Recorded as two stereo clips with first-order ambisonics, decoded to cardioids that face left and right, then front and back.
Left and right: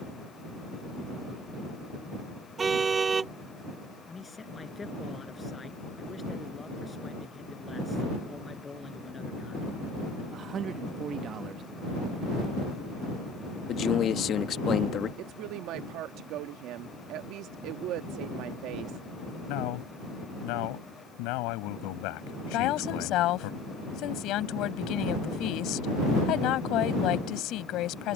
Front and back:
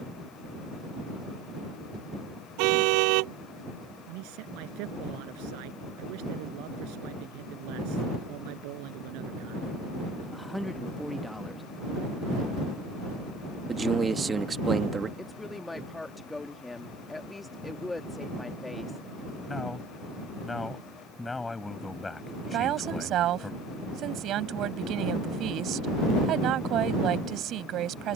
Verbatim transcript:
he sent my fifth ball out of sight. I wish that his love for swiping ended less, or my bowling of another kind. one hundred forty dollars. But Julia soon explained the re- It's really my part to go to him. At least it would save my face. Now, now, now I will go back. Giles himself, since the untoward beginning of the feast, had not quite liked to see Gray's presence.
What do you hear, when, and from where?
2.6 s a car horn: 165° right
4.1 s a man speaking: 165° left
10.3 s a man speaking: 85° right
13.7 s a man speaking: 120° left
15.2 s a woman speaking: 80° right
19.5 s a man speaking: 80° left
22.5 s a woman speaking: 130° left